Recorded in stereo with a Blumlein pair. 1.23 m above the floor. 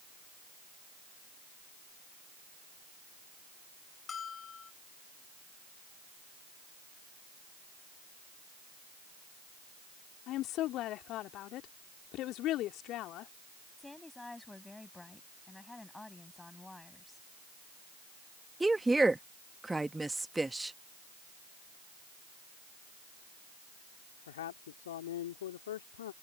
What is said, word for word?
I am so glad I thought about it, but it was really Estrella. Sandy's eyes were very bright, and I had an audience on wires. "Hear, hear!" cried Miss Fish. Perhaps you saw men for the first time.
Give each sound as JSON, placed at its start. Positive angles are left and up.
{"t": 4.1, "sound": "a bell", "azimuth_deg": 20}
{"t": 10.3, "sound": "a woman speaking", "azimuth_deg": 35}
{"t": 13.8, "sound": "a woman speaking", "azimuth_deg": 5}
{"t": 18.6, "sound": "a woman speaking", "azimuth_deg": -5}
{"t": 24.3, "sound": "a man speaking", "azimuth_deg": 60}